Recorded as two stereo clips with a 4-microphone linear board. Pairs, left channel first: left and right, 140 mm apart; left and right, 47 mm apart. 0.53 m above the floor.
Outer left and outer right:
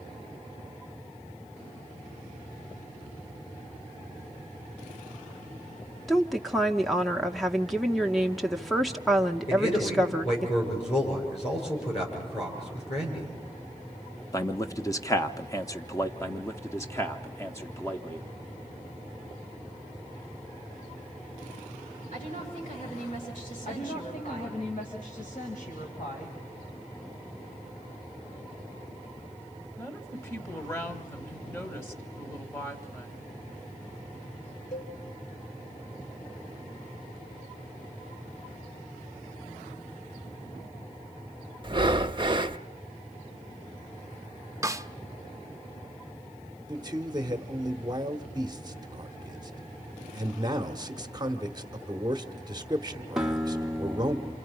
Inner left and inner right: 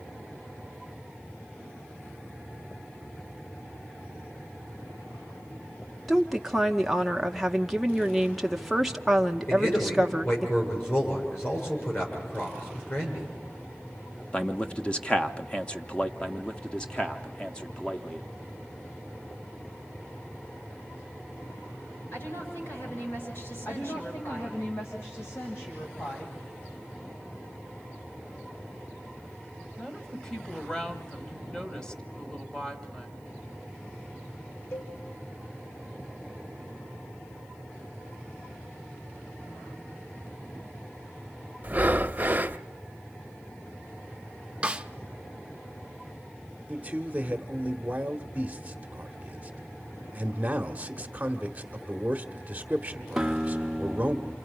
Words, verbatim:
Don't decline the honor of having given your name to the first island in ever Italy, discovered. White Gorgonzola is also put up in crocks with brandy. Simon lifted his cap and answered politely. Simon lifted his cap and answered politely. I do not think I have any message to send. I do not think I have any message to send, she replied. None of the people around them noticed the little biplane. Too, they had only wild beasts to guard against, and now six convicts of the worst description were roaming.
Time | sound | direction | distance
6.1 | a woman speaking | centre (ahead or behind) | 0.6 m
9.5 | a man speaking | 50° left (ahead or behind) | 7 m
14.3 | a man speaking | 25° left (ahead or behind) | 0.7 m
16.2 | a man speaking | 20° left (ahead or behind) | 0.8 m
22.1 | a woman speaking | 65° left (ahead or behind) | 8 m
23.6 | a woman speaking | 70° left (ahead or behind) | 2.5 m
29.8 | a woman speaking | 20° left (ahead or behind) | 1.6 m
34.7 | a cowbell | 70° left (ahead or behind) | 2 m
41.6 | breathing | 35° right (ahead or behind) | 0.6 m
44.6 | a snare drum | 20° right (ahead or behind) | 0.5 m
46.7 | a man speaking | 30° right (ahead or behind) | 1.1 m
53.2 | a guitar | 5° right (ahead or behind) | 1.0 m